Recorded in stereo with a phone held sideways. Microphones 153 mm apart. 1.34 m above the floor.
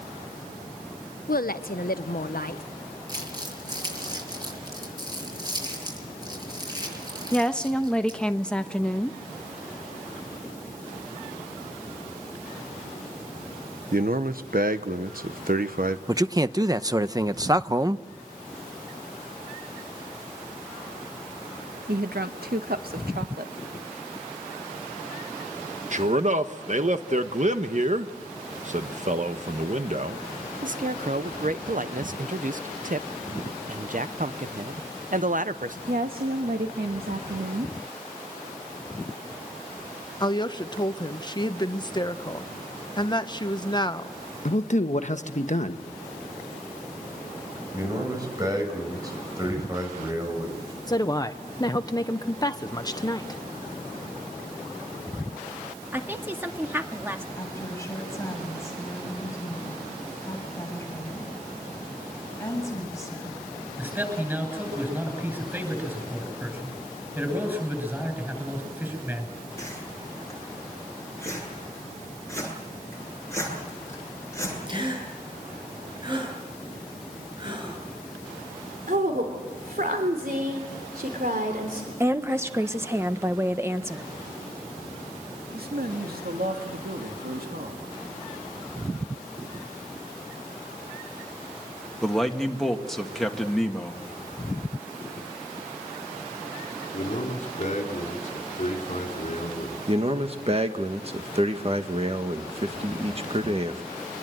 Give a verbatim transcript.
We'll let in a little more light. Yes, a young lady came this afternoon. The enormous bag limits of thirty-five... But you can't do that sort of thing at Stockholm. He had drunk two cups of chocolate. Sure enough, they left their glim here, said the fellow from the window. The Scarecrow, with great politeness, introduced Tip and Jack Pumpkinhead, and the latter person. Yes, a young lady came this afternoon. Alyosha told him she had been hysterical, and that she was now. We'll do what has to be done. The enormous bag limits of thirty-five rail. So do I, and I hope to make him confess as much tonight. I fancy something happened last night. After a short silence, the step he now took was not a piece of favoritism for the person. It arose from a desire to have the most efficient man. Oh, Phronsie, she cried. Anne pressed Grace's hand by way of answer. This man uses the loft of the building for his home. The lightning bolts of Captain Nemo. The enormous bag limits of thirty-five rail. The enormous bag limits of thirty-five rail and fifty each per day of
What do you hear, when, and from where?
1.3 s a woman speaking: 70° left (ahead or behind), 1.1 m
3.1 s crumpling: 25° right (ahead or behind), 6 m
7.3 s a woman speaking: 5° left (ahead or behind), 1.3 m
13.9 s a man speaking: 70° right (ahead or behind), 1.2 m
16.1 s a man speaking: 25° right (ahead or behind), 0.7 m
21.9 s a woman speaking: 85° right, 1.5 m
25.9 s a man speaking: 50° right (ahead or behind), 1.3 m
30.6 s a man speaking: 60° right (ahead or behind), 0.9 m
35.9 s a woman speaking: 85° right, 1.7 m
40.2 s a woman speaking: 30° left (ahead or behind), 1.1 m
44.5 s a man speaking: 50° left (ahead or behind), 1.2 m
47.7 s a man speaking: 25° right (ahead or behind), 6.5 m
50.9 s a woman speaking: 25° left (ahead or behind), 0.9 m
55.9 s a woman speaking: 15° right (ahead or behind), 1.9 m
57.4 s a woman speaking: 20° left (ahead or behind), 7 m
63.8 s a man speaking: 15° right (ahead or behind), 9.5 m
69.6 s a whoosh: 20° left (ahead or behind), 10 m
74.7 s a gasp: 30° right (ahead or behind), 7.5 m
78.9 s a woman speaking: 70° right (ahead or behind), 3.5 m
82.0 s a woman speaking: 15° right (ahead or behind), 1.4 m
85.5 s a man speaking: 80° right, 2.5 m
92.0 s a man speaking: centre (ahead or behind), 1.9 m
96.9 s a man speaking: 55° left (ahead or behind), 4 m
99.9 s a man speaking: 40° right (ahead or behind), 1.5 m